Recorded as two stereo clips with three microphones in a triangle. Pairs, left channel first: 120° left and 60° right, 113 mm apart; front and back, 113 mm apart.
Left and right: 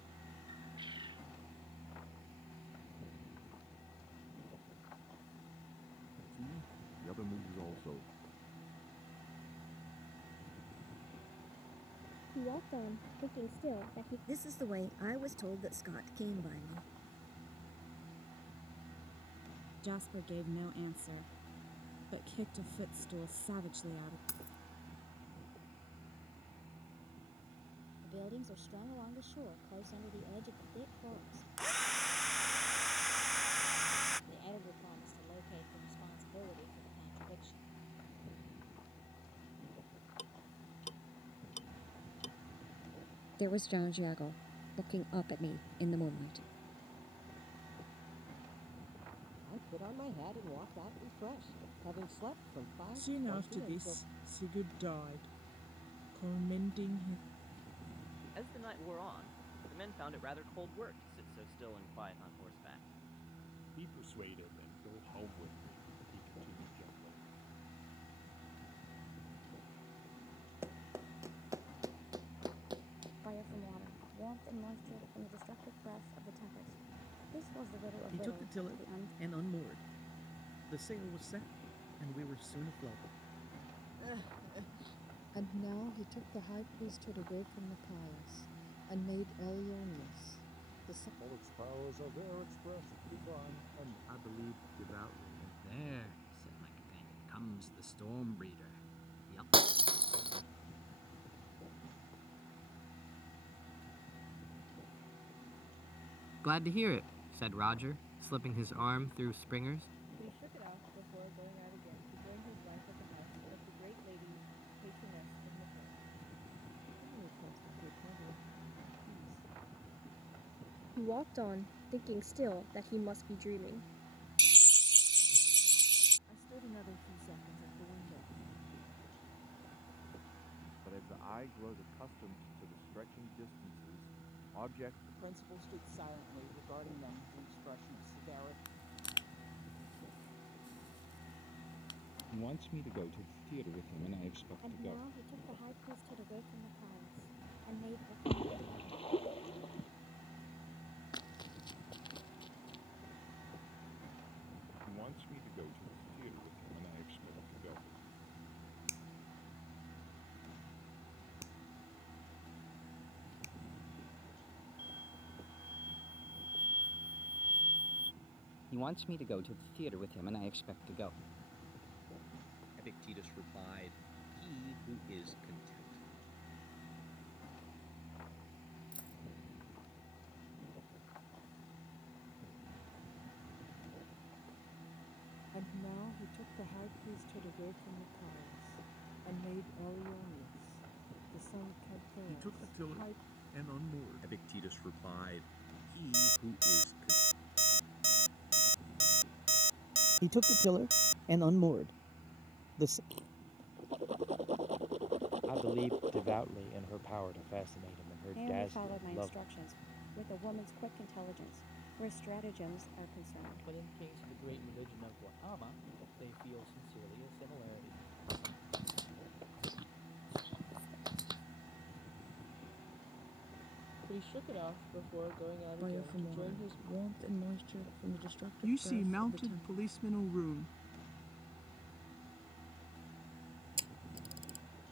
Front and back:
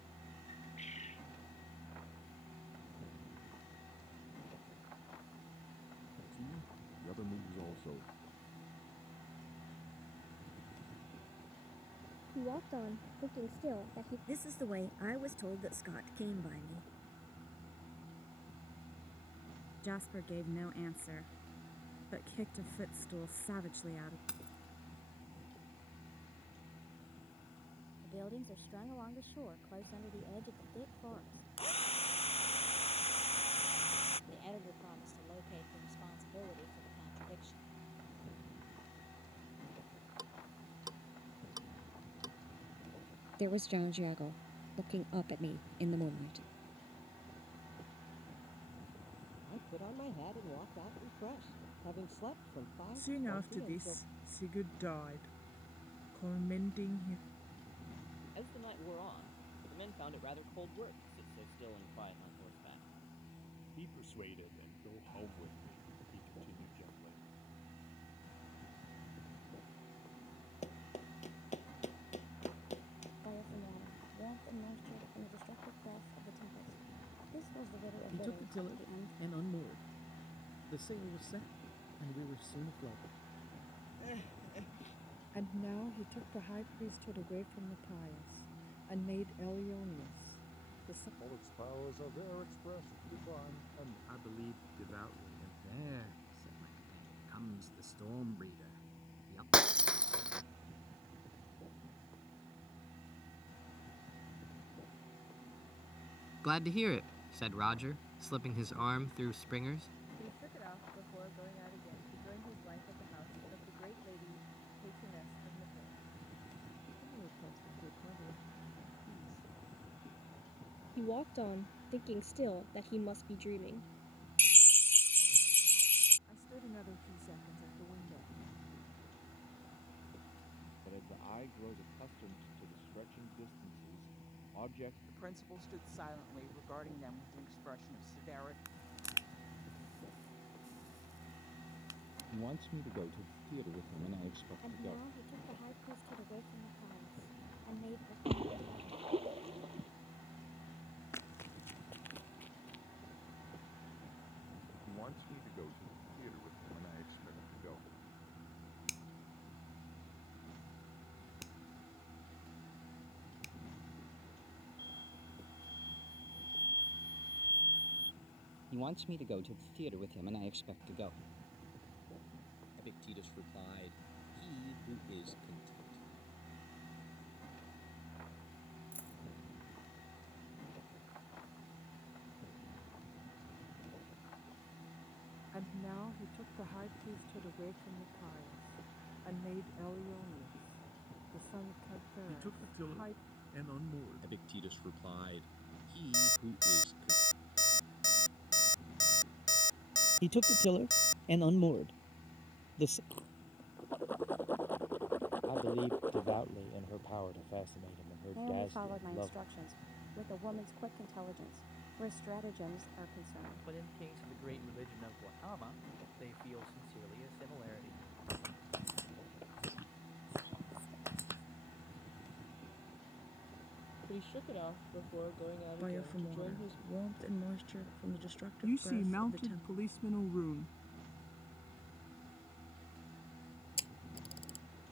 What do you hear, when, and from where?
0.5 s a bird: 10° right
6.3 s a man speaking: 45° left
12.3 s a woman speaking: 120° left
14.3 s a woman speaking: 115° right
19.8 s a woman speaking: 70° right
24.3 s keys jangling: 105° left
28.0 s a woman speaking: 75° right
31.6 s a drill: 30° left
34.3 s a woman speaking: 90° left
40.2 s ticking: 120° left
43.4 s a woman speaking: 160° left
49.5 s a man speaking: 20° right
53.0 s a woman speaking: 65° right
58.4 s a man speaking: 25° left
63.8 s a man speaking: 25° right
70.6 s running footsteps: 10° left; by 73.1 s 15° right
73.2 s a woman speaking: 5° left
78.1 s a man speaking: 35° left
84.0 s crying: 10° right
85.3 s a woman speaking: 70° left
91.2 s a man speaking: 35° right
94.1 s a man speaking: 100° right
95.6 s a man speaking: 160° right
99.5 s breaking glass: 100° right
106.4 s a man speaking: 100° right
110.2 s a woman speaking: 65° right
117.0 s a woman speaking: 55° right
121.0 s a woman speaking: 5° right
124.4 s a drill: 60° right
126.3 s a woman speaking: 65° left
130.8 s a man speaking: 10° left
135.1 s a woman speaking: 85° right
138.7 s a pop: 135° left
142.3 s a man speaking: 135° left
144.6 s a woman speaking: 30° right
148.2 s a splash: 150° left
151.1 s running footsteps: 70° left; by 152.8 s 80° left
154.8 s a man speaking: 60° right
158.9 s a finger snap: 90° right
164.8 s an explosion: 65° left
168.7 s a man speaking: 160° right
172.8 s a man speaking: 20° left
178.9 s a dropped coin: 75° left
185.5 s a woman speaking: 100° left
192.3 s a man speaking: 120° right
194.2 s a man speaking: straight behind
196.1 s an alarm clock: 45° right
200.2 s a man speaking: straight ahead
203.1 s a whoosh: 75° right
205.5 s a man speaking: 40° left
208.3 s a woman speaking: 130° left
213.7 s a man speaking: 85° left
218.3 s a pop: 115° right
224.1 s a woman speaking: 25° right
225.8 s a woman speaking: 85° right
228.6 s a woman speaking: 30° left
233.8 s a camera shutter: 30° right